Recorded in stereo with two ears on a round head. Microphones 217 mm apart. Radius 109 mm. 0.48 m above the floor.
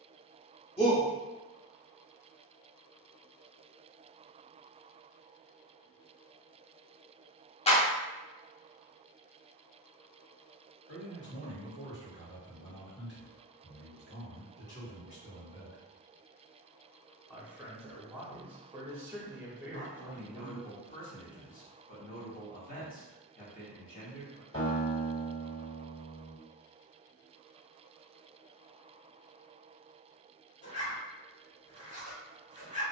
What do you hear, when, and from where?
0.8 s a shout: 25° left (ahead or behind), 0.8 m
7.7 s a clap: 25° left (ahead or behind), 0.7 m
10.9 s a man speaking: 50° left (ahead or behind), 1.3 m
17.3 s a man speaking: 10° right (ahead or behind), 0.7 m
19.7 s a man speaking: 35° left (ahead or behind), 0.9 m
24.5 s a guitar: 25° left (ahead or behind), 1.9 m
30.6 s a zipper: 25° left (ahead or behind), 1.8 m